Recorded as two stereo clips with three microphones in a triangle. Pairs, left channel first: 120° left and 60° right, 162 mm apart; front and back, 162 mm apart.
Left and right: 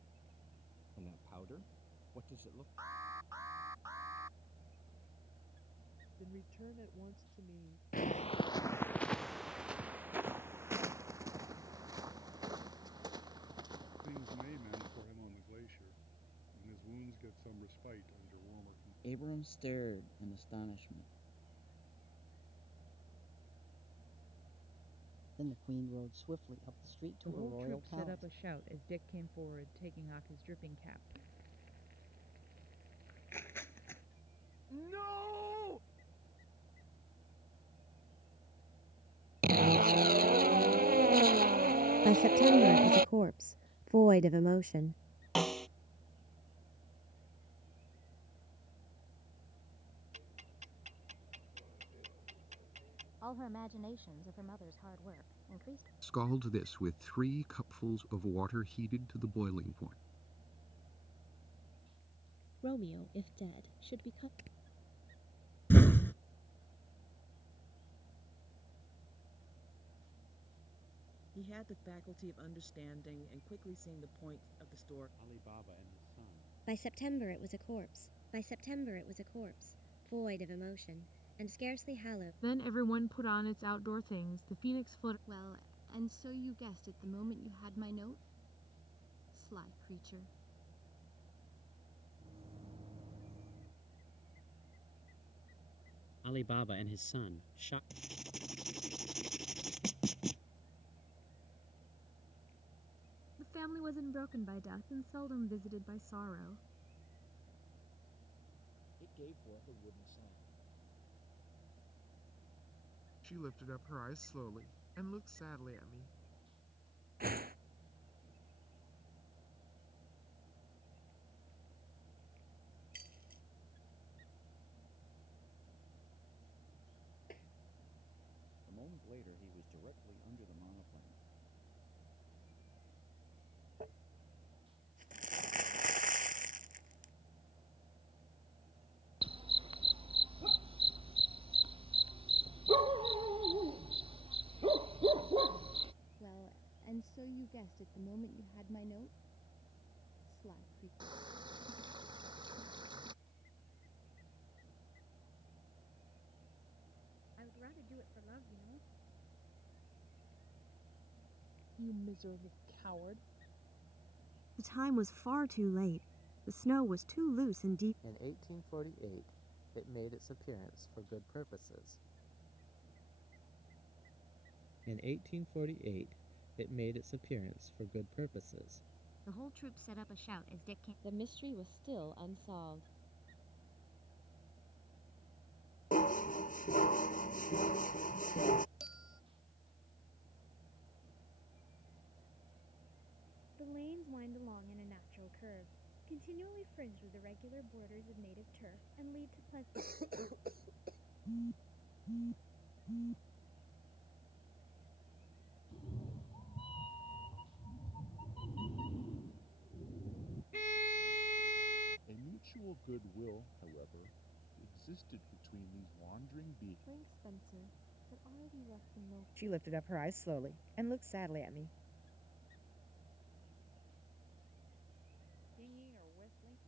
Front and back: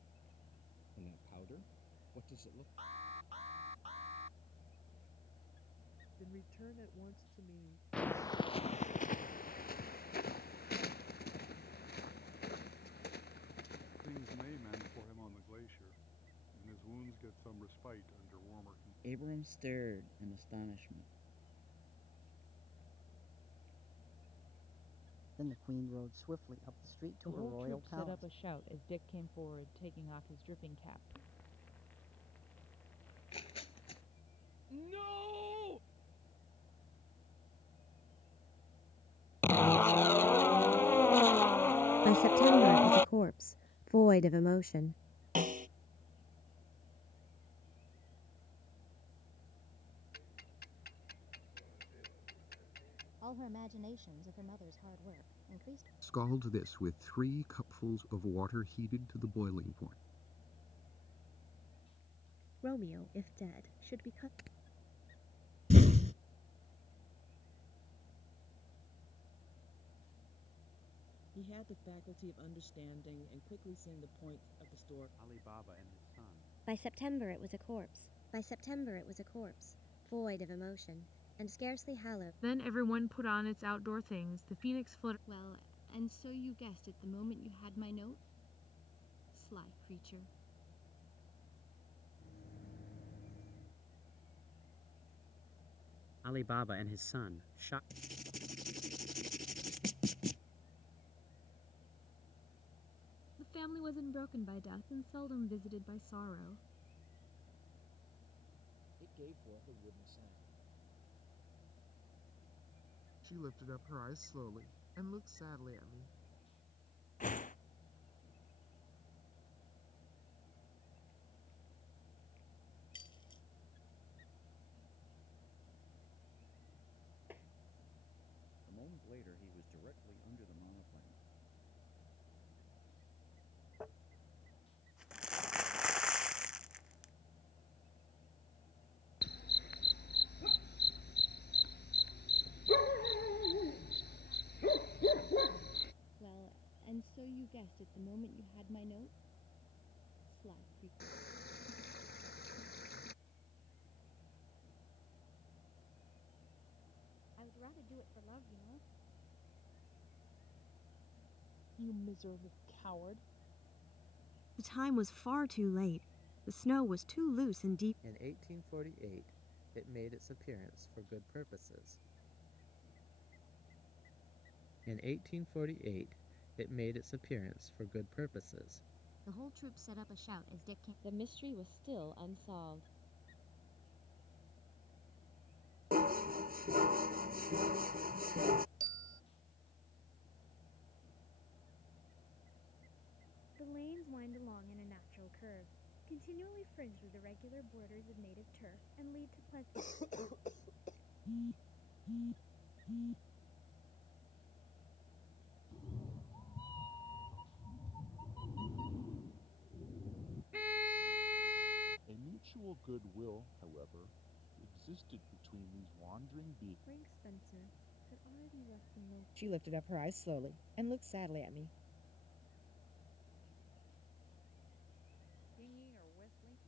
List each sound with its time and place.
1.0 s a man speaking: 15° left
2.8 s an alarm: 130° right
6.2 s a woman speaking: 20° right
7.9 s footsteps: 85° left; by 15.0 s 5° left
14.0 s a man speaking: 75° right
19.0 s a man speaking: 165° left
25.4 s a man speaking: 105° right
27.2 s a woman speaking: 55° right
31.1 s boiling: 80° right
33.1 s tearing paper: 45° left
34.7 s a shout: 130° right
39.4 s a zipper: 75° right
42.0 s a woman speaking: 25° right
45.4 s a snare drum: 150° right
50.1 s ticking: 15° right
53.2 s a woman speaking: 140° right
56.0 s a man speaking: 35° left
62.6 s a woman speaking: 75° left
64.4 s snoring: 90° right
65.7 s an explosion: 170° right
71.3 s a woman speaking: 35° left
75.2 s a man speaking: 100° right
76.7 s a woman speaking: 100° left
78.3 s a woman speaking: 65° right
82.4 s a woman speaking: 95° left
85.3 s a woman speaking: 15° right
92.2 s a microwave: 5° right
96.2 s a man speaking: 110° left
97.9 s writing: 150° right
103.4 s a woman speaking: 10° right
109.0 s a man speaking: 155° left
113.2 s a man speaking: 160° right
117.2 s a whoosh: 35° right
122.9 s keys jangling: 60° right
127.3 s tapping: 105° left
128.7 s a man speaking: 20° right
133.8 s crumpling: 95° right
139.2 s a dog barking: 5° right
146.2 s a woman speaking: 50° left
151.0 s a running tap: straight ahead
157.4 s a woman speaking: 50° right
161.8 s a woman speaking: 40° right
164.6 s a woman speaking: 85° right
168.0 s a man speaking: straight behind
174.9 s a man speaking: 95° right
179.3 s a woman speaking: 170° right
181.0 s a woman speaking: 120° right
185.9 s dishes clattering: 155° left
188.8 s a bell: 145° right
193.6 s a woman speaking: 25° right
199.8 s a cough: 40° right
201.2 s a phone buzzing: 50° left
205.7 s a cat meowing: 65° left
210.5 s a violin: 100° left
212.1 s a man speaking: 130° left
216.9 s a woman speaking: straight ahead
219.4 s a man speaking: 135° right
225.6 s a woman speaking: 25° right